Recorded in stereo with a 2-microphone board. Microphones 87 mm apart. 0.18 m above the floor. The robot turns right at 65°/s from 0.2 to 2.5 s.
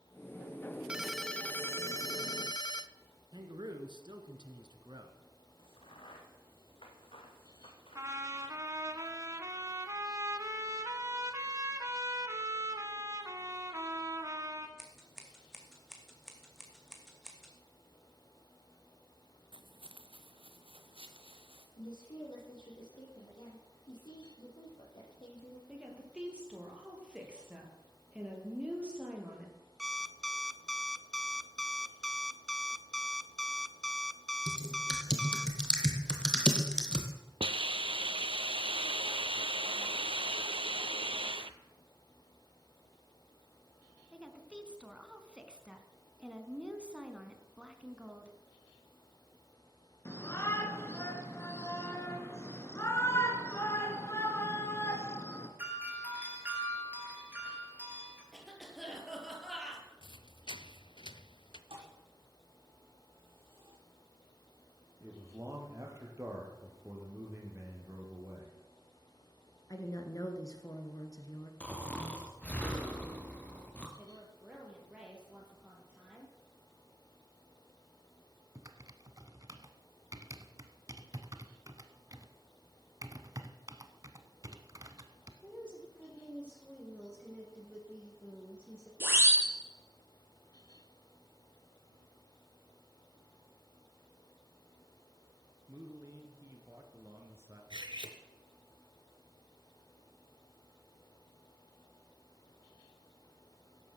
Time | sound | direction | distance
0.9 | a ringtone | 15° right | 0.5 m
3.3 | a man speaking | 55° right (ahead or behind) | 2 m
5.6 | a crack | 80° left | 2.5 m
8.0 | a trumpet | 35° right (ahead or behind) | 1.5 m
14.8 | scissors | 5° right (ahead or behind) | 3 m
19.5 | footsteps | 65° right (ahead or behind) | 0.8 m
21.8 | a woman speaking | 60° left (ahead or behind) | 7 m
25.7 | a woman speaking | 10° right (ahead or behind) | 4.5 m
29.8 | an alarm clock | 10° left (ahead or behind) | 0.9 m
34.5 | typing on a keyboard | 10° left (ahead or behind) | 2 m
37.4 | a hiss | 80° right | 0.8 m
44.1 | a woman speaking | 10° right (ahead or behind) | 1.9 m
50.0 | a shout | 30° left (ahead or behind) | 3 m
55.6 | a doorbell | 20° right (ahead or behind) | 5.5 m
58.3 | a cough | centre (ahead or behind) | 5 m
60.0 | a squeak | 70° left (ahead or behind) | 0.8 m
61.7 | a thud | 80° right | 6.5 m
65.0 | a man speaking | 30° right (ahead or behind) | 4.5 m
69.7 | a woman speaking | 45° left (ahead or behind) | 2 m
71.6 | snoring | 15° left (ahead or behind) | 2.5 m
74.0 | a woman speaking | 15° right (ahead or behind) | 5.5 m
78.5 | typing on a keyboard | 40° right (ahead or behind) | 1.2 m
85.4 | a woman speaking | 5° left (ahead or behind) | 6 m
89.0 | a siren | 25° right (ahead or behind) | 3.5 m
95.7 | a man speaking | 30° right (ahead or behind) | 2 m
97.7 | cutlery clinking | 60° right (ahead or behind) | 1.4 m